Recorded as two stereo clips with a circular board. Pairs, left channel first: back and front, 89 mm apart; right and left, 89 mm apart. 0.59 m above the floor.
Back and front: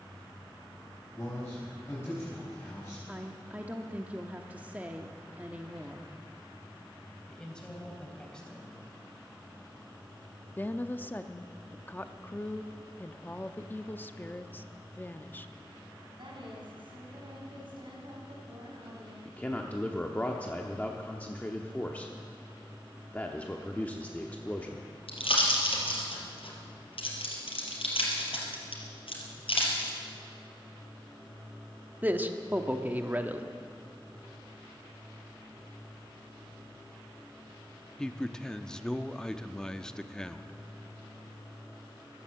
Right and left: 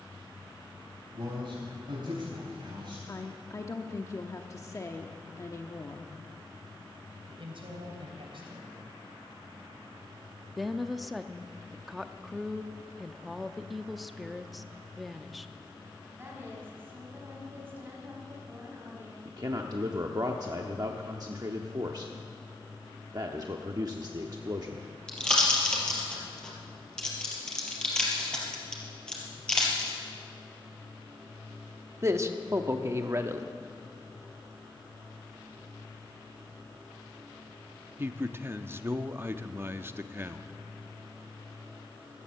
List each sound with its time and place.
1.1 s a man speaking: 120° left, 4.5 m
3.1 s a woman speaking: 60° right, 0.8 m
7.3 s a man speaking: 100° left, 3.5 m
10.6 s a woman speaking: straight behind, 0.6 m
16.2 s a woman speaking: 25° left, 5 m
19.2 s a man speaking: 115° left, 0.9 m
25.1 s a pop: 170° right, 3.5 m
32.0 s a man speaking: 60° left, 0.9 m
38.0 s a man speaking: 110° left, 0.6 m